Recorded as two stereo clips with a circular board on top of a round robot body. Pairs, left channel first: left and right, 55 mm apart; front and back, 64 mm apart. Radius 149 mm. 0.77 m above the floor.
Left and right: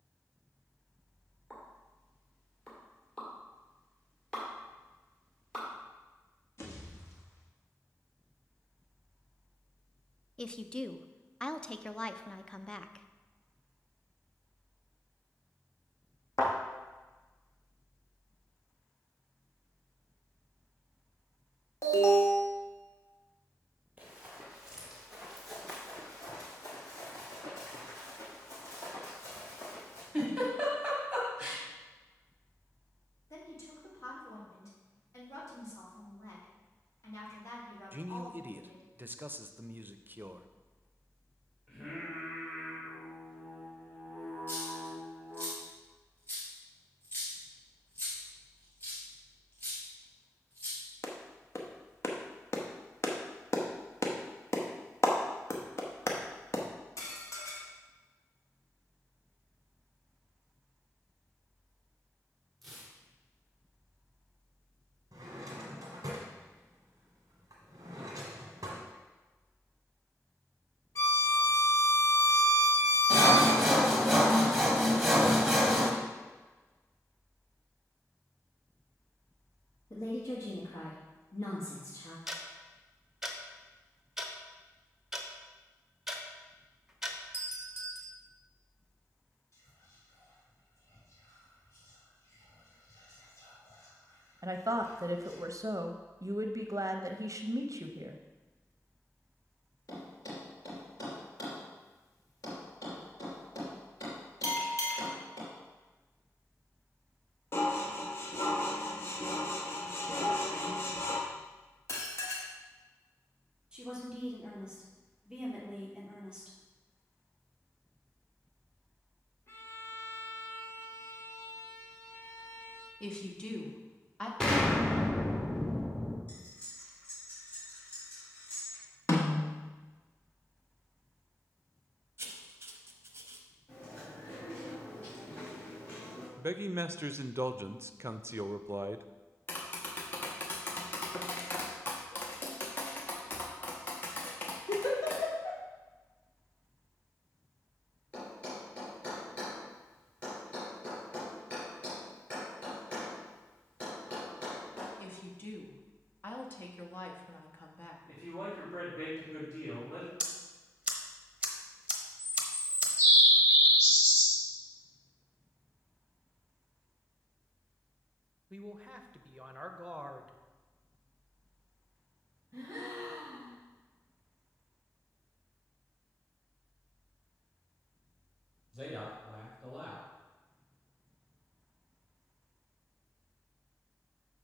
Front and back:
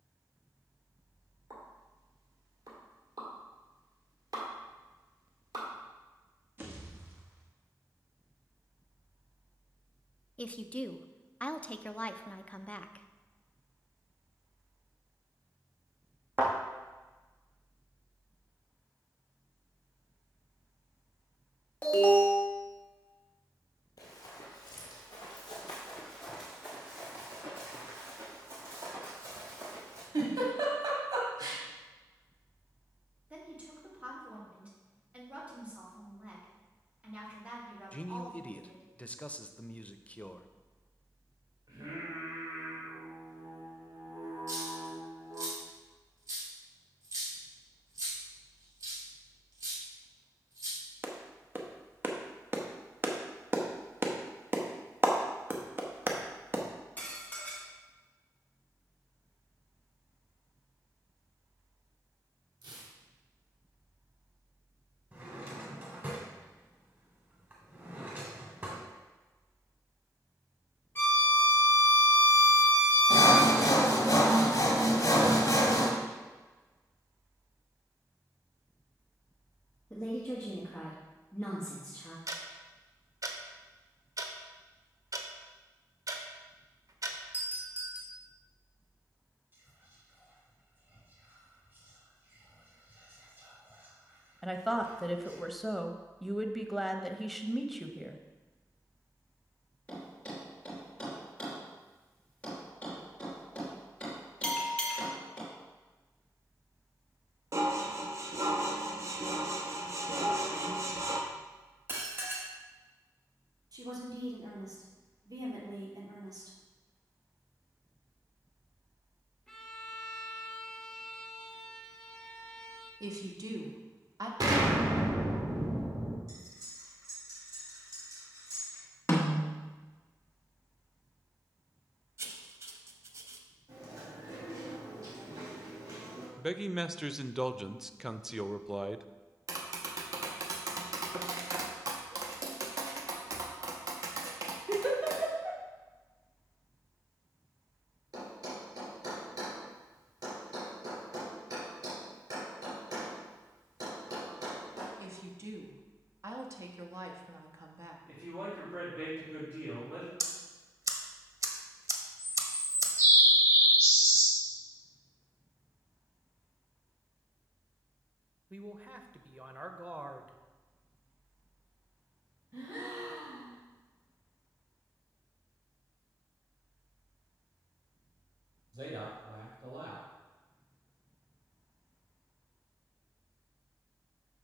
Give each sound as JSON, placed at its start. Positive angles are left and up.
{"t": 1.5, "sound": "a pop", "azimuth_deg": 165, "distance_m": 1.8}
{"t": 6.6, "sound": "a pop", "azimuth_deg": 125, "distance_m": 1.5}
{"t": 10.4, "sound": "a woman speaking", "azimuth_deg": 35, "distance_m": 0.6}
{"t": 16.4, "sound": "a thud", "azimuth_deg": 125, "distance_m": 2.0}
{"t": 21.8, "sound": "an alarm", "azimuth_deg": 65, "distance_m": 2.0}
{"t": 24.0, "sound": "running footsteps", "azimuth_deg": -25, "distance_m": 1.4}
{"t": 30.1, "sound": "a giggle", "azimuth_deg": -165, "distance_m": 1.3}
{"t": 33.3, "sound": "a woman speaking", "azimuth_deg": 115, "distance_m": 2.5}
{"t": 37.9, "sound": "a man speaking", "azimuth_deg": -60, "distance_m": 0.7}
{"t": 41.7, "sound": "singing", "azimuth_deg": 170, "distance_m": 2.5}
{"t": 44.5, "sound": "a dropped coin", "azimuth_deg": 150, "distance_m": 1.6}
{"t": 51.0, "sound": "a clap", "azimuth_deg": 125, "distance_m": 1.0}
{"t": 57.0, "sound": "dishes clattering", "azimuth_deg": 65, "distance_m": 1.7}
{"t": 62.6, "sound": "tearing paper", "azimuth_deg": 180, "distance_m": 0.7}
{"t": 65.1, "sound": "a drawer", "azimuth_deg": -115, "distance_m": 0.7}
{"t": 71.0, "sound": "a violin", "azimuth_deg": 55, "distance_m": 1.9}
{"t": 73.1, "sound": "sawing", "azimuth_deg": -5, "distance_m": 1.5}
{"t": 79.9, "sound": "a woman speaking", "azimuth_deg": 75, "distance_m": 1.9}
{"t": 82.3, "sound": "ticking", "azimuth_deg": -175, "distance_m": 1.1}
{"t": 87.3, "sound": "a doorbell", "azimuth_deg": 125, "distance_m": 2.0}
{"t": 89.5, "sound": "whispering", "azimuth_deg": 125, "distance_m": 2.5}
{"t": 94.4, "sound": "a woman speaking", "azimuth_deg": -90, "distance_m": 0.6}
{"t": 99.9, "sound": "a thud", "azimuth_deg": 75, "distance_m": 2.5}
{"t": 104.4, "sound": "a bell", "azimuth_deg": 75, "distance_m": 1.5}
{"t": 107.5, "sound": "dishes clattering", "azimuth_deg": 140, "distance_m": 0.8}
{"t": 111.9, "sound": "dishes clattering", "azimuth_deg": 125, "distance_m": 1.2}
{"t": 113.7, "sound": "a woman speaking", "azimuth_deg": -170, "distance_m": 2.5}
{"t": 119.5, "sound": "a violin", "azimuth_deg": 80, "distance_m": 1.4}
{"t": 123.0, "sound": "a woman speaking", "azimuth_deg": 165, "distance_m": 1.2}
{"t": 124.4, "sound": "an explosion", "azimuth_deg": 170, "distance_m": 1.6}
{"t": 126.3, "sound": "cutlery clinking", "azimuth_deg": 155, "distance_m": 3.5}
{"t": 129.1, "sound": "a snare drum", "azimuth_deg": 55, "distance_m": 1.4}
{"t": 132.2, "sound": "writing", "azimuth_deg": -135, "distance_m": 0.7}
{"t": 133.7, "sound": "chewing", "azimuth_deg": 155, "distance_m": 3.0}
{"t": 136.4, "sound": "a man speaking", "azimuth_deg": -100, "distance_m": 0.5}
{"t": 139.5, "sound": "tapping", "azimuth_deg": 145, "distance_m": 0.6}
{"t": 144.7, "sound": "a giggle", "azimuth_deg": 115, "distance_m": 1.3}
{"t": 148.1, "sound": "a thud", "azimuth_deg": 160, "distance_m": 3.5}
{"t": 155.0, "sound": "a woman speaking", "azimuth_deg": 140, "distance_m": 1.1}
{"t": 158.1, "sound": "a man speaking", "azimuth_deg": 130, "distance_m": 3.5}
{"t": 160.2, "sound": "ticking", "azimuth_deg": -160, "distance_m": 1.0}
{"t": 162.2, "sound": "a bird", "azimuth_deg": 130, "distance_m": 3.5}
{"t": 168.5, "sound": "a man speaking", "azimuth_deg": -140, "distance_m": 0.9}
{"t": 172.5, "sound": "a gasp", "azimuth_deg": -140, "distance_m": 0.7}
{"t": 178.7, "sound": "a man speaking", "azimuth_deg": -175, "distance_m": 4.0}